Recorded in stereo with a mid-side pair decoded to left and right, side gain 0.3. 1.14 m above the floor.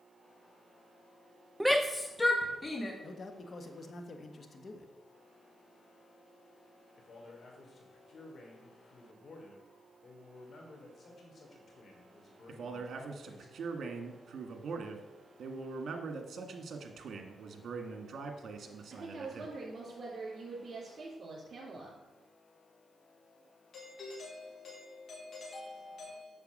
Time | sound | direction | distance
1.6 | a shout | 5° right | 0.6 m
3.0 | a man speaking | 55° left | 1.5 m
7.0 | a man speaking | 60° left | 3.5 m
12.5 | a man speaking | 70° right | 1.7 m
18.9 | a woman speaking | 55° right | 4 m
23.7 | a doorbell | 65° left | 4 m